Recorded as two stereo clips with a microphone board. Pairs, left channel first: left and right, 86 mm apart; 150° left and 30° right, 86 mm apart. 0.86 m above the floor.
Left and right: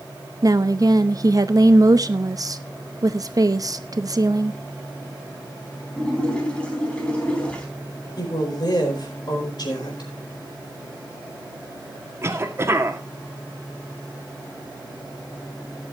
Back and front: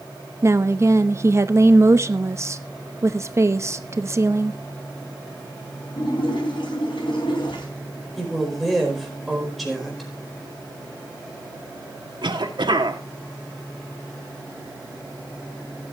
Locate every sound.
0.4 s a woman speaking: 75° right, 0.8 m
6.0 s a splash: 165° left, 3.5 m
8.2 s a woman speaking: 60° left, 4 m
12.2 s a cough: 35° right, 2 m